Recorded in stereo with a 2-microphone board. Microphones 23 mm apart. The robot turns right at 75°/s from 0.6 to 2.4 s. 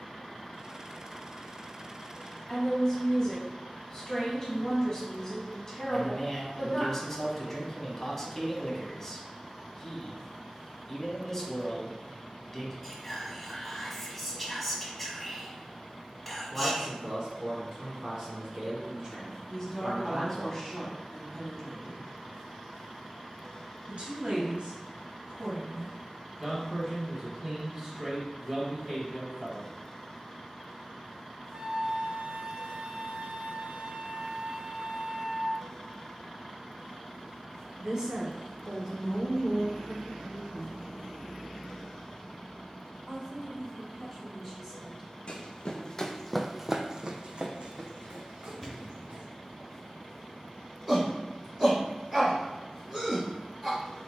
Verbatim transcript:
And there was music, strange and wondrous music, terrible, and a man who gives himself to drinking intoxicating liquors. He, even in this world, dig. You know your life is just a dream. Lights and girls born in twenty-five summers daily in train. These dark eyes are sharp and penetrating. The two ladies, courting. John Pershing was a clean, straight, well-behaved young fellow. This earth holds no more perfect anything. I'll think of you perpetually, she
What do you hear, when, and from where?
2.5 s a woman speaking: 25° left (ahead or behind), 1.7 m
5.9 s a man speaking: 15° left (ahead or behind), 1.1 m
12.8 s whispering: 5° left (ahead or behind), 1.1 m
16.5 s a man speaking: 35° right (ahead or behind), 1.5 m
19.5 s a woman speaking: 20° left (ahead or behind), 1.4 m
23.9 s a woman speaking: 50° right (ahead or behind), 2 m
26.4 s a man speaking: 20° right (ahead or behind), 1.3 m
31.5 s a flute: 50° right (ahead or behind), 0.5 m
37.8 s a woman speaking: 30° right (ahead or behind), 1.4 m
43.1 s a woman speaking: 20° right (ahead or behind), 1.3 m
45.3 s running footsteps: 50° left (ahead or behind), 0.8 m; by 49.3 s 70° right (ahead or behind), 1.6 m
48.6 s a thud: 5° right (ahead or behind), 1.6 m
50.9 s a shout: 20° right (ahead or behind), 2 m